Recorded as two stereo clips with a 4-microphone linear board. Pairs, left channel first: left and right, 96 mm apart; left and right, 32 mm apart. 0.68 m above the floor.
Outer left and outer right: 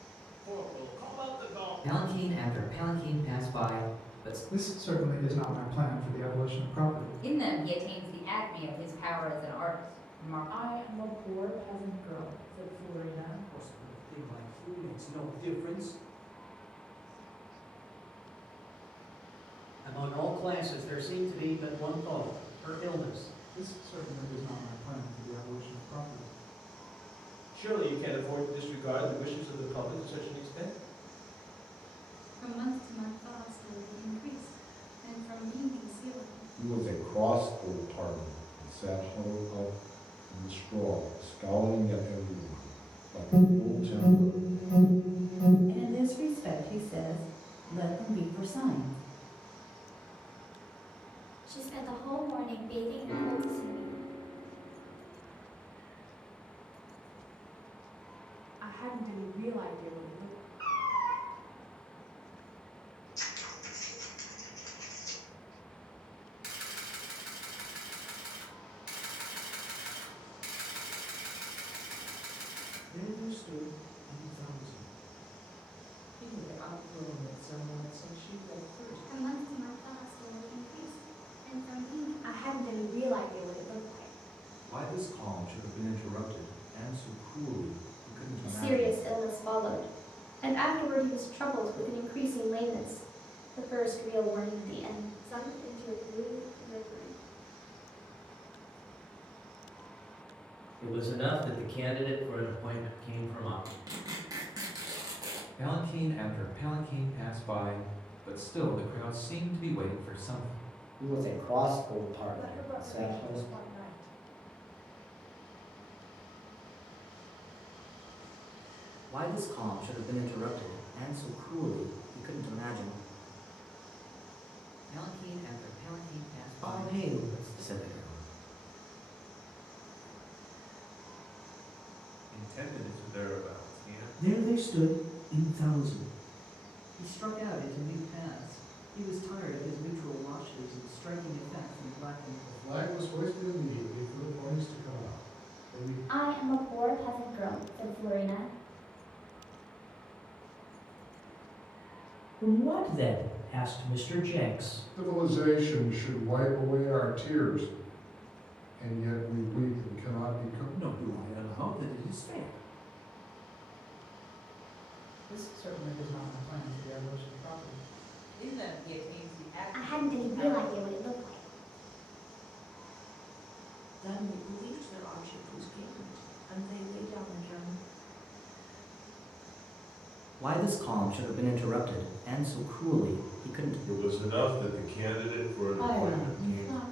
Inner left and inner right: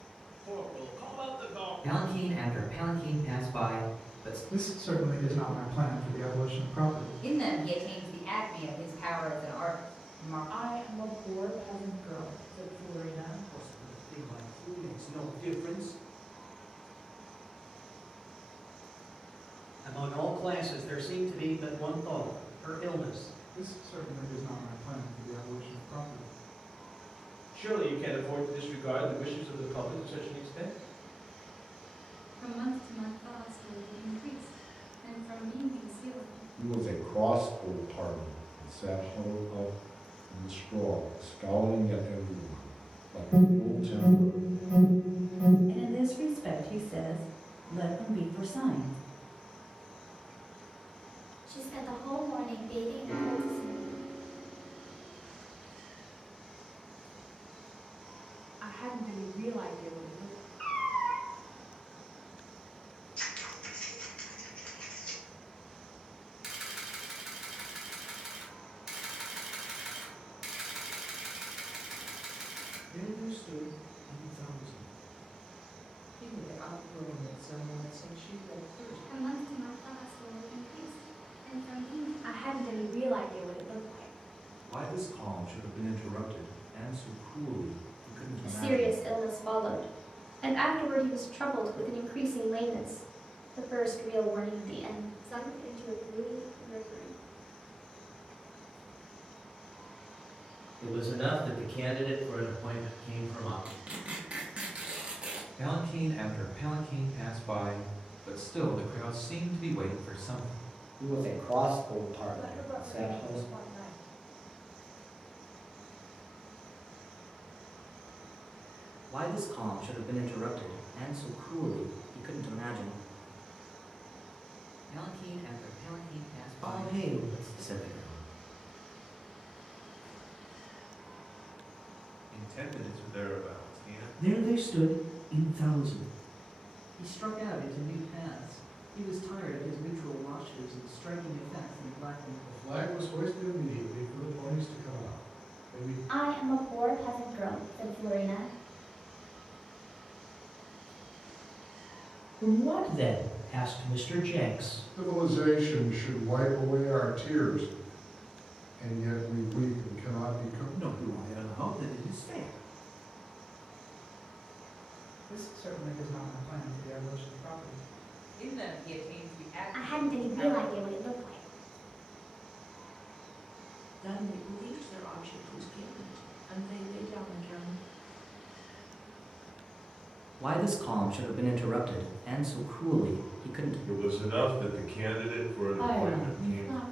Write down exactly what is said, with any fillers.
Palanquin after palanquin passed by, but this certainly is not my plan for the abolition of property. In them, he attains the acme of his power as an artist. I am a poor peasant girl, said Florina. A thing like you makes no difference. Among all classes, there seemed to be but one thought, her illness. This certainly is not my plan for the abolition of property. Surely you can't afford to disregard the wishes of the public to such an extent. From month to month, the hostility increased, and from me concealed. He was a cross-old party, and sat huddled up in the straw, scowling at everyone, like an old town. And in this respect, he says, let them be for signs. She spent the whole morning bathing and noticing me. I hadn't any real idea what it was. There stood in the fountain. He had outgrown it somewhat since she left first. From month to month, the hostility increased. And from him, I hadn't any real idea what it looked like. Why this calm should have been interrupted, and so cruelly, he couldn't imagine. A serious illness followed, and afterward he was troubled with an increasing lameness. The first real warning of the end. Sunk into a blue river. It was enough that the candidate for an appointment came from up. Palanquin after palanquin passed by, but still the crowd seemed to be waiting for something. He was a cross-old party, sat close. Why this calm should have been interrupted, and so cruelly, he couldn't imagine. Palanquin after palanquin passed by. All hail, said the girl. In ten minutes or thereabouts, yeah. There they stood, in thousand. He struck out into new paths. He was tired of his neutral watches and striking effect from the black and the flag was hoisted immediately for the boys to come out. Maybe. I am a poor peasant girl, said Florina. From what then? Asked Mister Jenks. Civilization should wipe away our tears, and yet we weep and cannot become. No, do I hope that it is fair. This certainly is not my plan for the abolition of property. In them, he attains the act. I hadn't any real idea what it looked like. Then they believed their object was gained, and they lay down again. Why this calm should have been interrupted, and so cruelly, he couldn't. It was enough that the candidate for an appointment came.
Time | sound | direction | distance
0.4 | a man speaking | 30° right (ahead or behind) | 0.7 m
1.8 | a man speaking | 50° left (ahead or behind) | 1.8 m
4.5 | a man speaking | 45° left (ahead or behind) | 1.6 m
7.2 | a woman speaking | 30° left (ahead or behind) | 0.7 m
10.5 | a woman speaking | 40° right (ahead or behind) | 0.9 m
13.5 | a man speaking | 35° left (ahead or behind) | 1.4 m
19.8 | a man speaking | 20° left (ahead or behind) | 1.1 m
23.5 | a man speaking | 40° right (ahead or behind) | 1.6 m
27.5 | a man speaking | 50° left (ahead or behind) | 1.6 m
32.4 | a woman speaking | centre (ahead or behind) | 0.9 m
36.6 | a man speaking | 15° right (ahead or behind) | 0.6 m
43.3 | an alarm | 40° left (ahead or behind) | 1.7 m
45.7 | a woman speaking | 15° right (ahead or behind) | 1.2 m
51.5 | a woman speaking | 15° left (ahead or behind) | 1.1 m
53.1 | a piano | 15° left (ahead or behind) | 1.5 m
58.6 | a woman speaking | 35° right (ahead or behind) | 0.6 m
60.6 | a cat meowing | 40° left (ahead or behind) | 1.3 m
63.2 | scissors | 35° left (ahead or behind) | 0.6 m
66.4 | a camera shutter | 10° right (ahead or behind) | 1.1 m
72.9 | a man speaking | 45° right (ahead or behind) | 1.0 m
76.2 | a woman speaking | 15° left (ahead or behind) | 1.0 m
79.1 | a woman speaking | 5° left (ahead or behind) | 1.1 m
82.2 | a woman speaking | 20° right (ahead or behind) | 1.3 m
84.7 | a man speaking | 10° right (ahead or behind) | 0.8 m
88.4 | a woman speaking | 15° left (ahead or behind) | 1.0 m
95.2 | a woman speaking | 15° left (ahead or behind) | 1.2 m
100.8 | a man speaking | 5° left (ahead or behind) | 1.1 m
103.7 | tearing paper | 40° right (ahead or behind) | 0.6 m
105.6 | a man speaking | 20° left (ahead or behind) | 0.8 m
111.0 | a man speaking | 40° right (ahead or behind) | 0.7 m
112.4 | a woman speaking | 10° right (ahead or behind) | 0.8 m
119.1 | a man speaking | 25° right (ahead or behind) | 0.6 m
124.9 | a man speaking | 10° left (ahead or behind) | 0.7 m
126.6 | a man speaking | 10° right (ahead or behind) | 0.6 m
132.3 | a man speaking | 20° right (ahead or behind) | 0.6 m
134.2 | a man speaking | 35° right (ahead or behind) | 1.4 m
137.0 | a man speaking | 20° right (ahead or behind) | 1.3 m
142.5 | a man speaking | 55° right (ahead or behind) | 0.8 m
146.1 | a woman speaking | 20° left (ahead or behind) | 1.5 m
152.4 | a man speaking | 30° left (ahead or behind) | 0.7 m
155.0 | a man speaking | 15° left (ahead or behind) | 1.3 m
160.7 | a man speaking | 40° right (ahead or behind) | 1.2 m
165.3 | a man speaking | 40° left (ahead or behind) | 1.5 m
168.4 | a woman speaking | 40° left (ahead or behind) | 1.1 m
169.7 | a woman speaking | 10° left (ahead or behind) | 0.6 m
174.0 | a woman speaking | 25° left (ahead or behind) | 1.4 m
180.4 | a man speaking | 20° right (ahead or behind) | 0.5 m
183.9 | a man speaking | 50° right (ahead or behind) | 0.9 m
185.8 | a woman speaking | 50° left (ahead or behind) | 1.5 m